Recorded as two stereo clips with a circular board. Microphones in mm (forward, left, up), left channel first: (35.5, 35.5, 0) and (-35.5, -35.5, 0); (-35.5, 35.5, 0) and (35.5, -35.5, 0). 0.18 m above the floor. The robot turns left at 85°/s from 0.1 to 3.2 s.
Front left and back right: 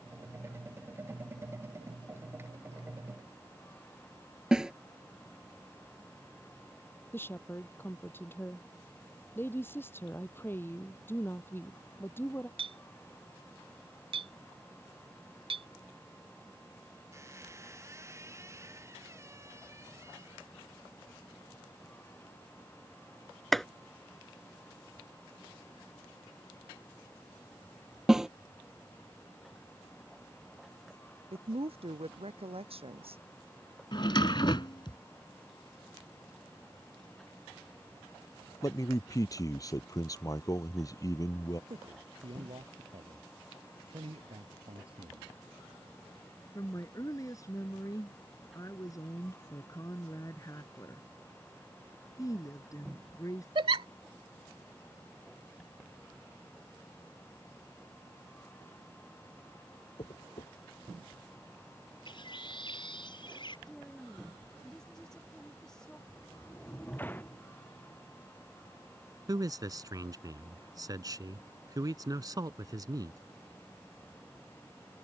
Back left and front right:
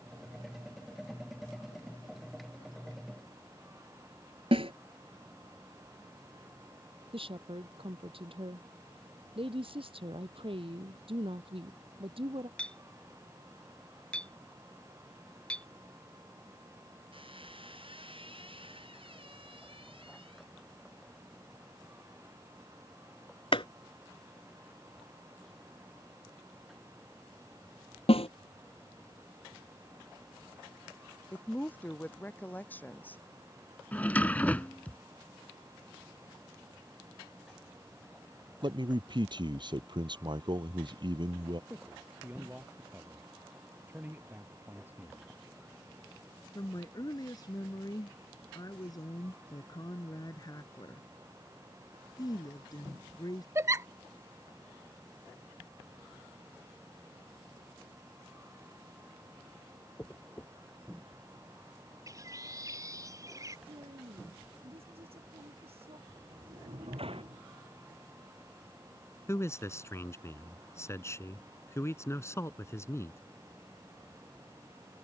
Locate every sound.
4.5 s a snare drum: 50° right
7.1 s a woman speaking: 20° right
12.6 s a clink: 150° right
17.1 s a squeak: 75° right
23.5 s chopping: 135° left
28.1 s a snare drum: 140° left
31.3 s a woman speaking: 155° right
33.9 s a drawer: 65° left
38.6 s a man speaking: 10° right
41.7 s a man speaking: 115° right
46.5 s a woman speaking: 95° left
53.5 s a giggle: 105° right
60.0 s a dropped coin: 65° left
62.1 s a bird: 10° left
63.7 s a woman speaking: 40° right
66.1 s a sliding door: 25° right
69.3 s a man speaking: 170° right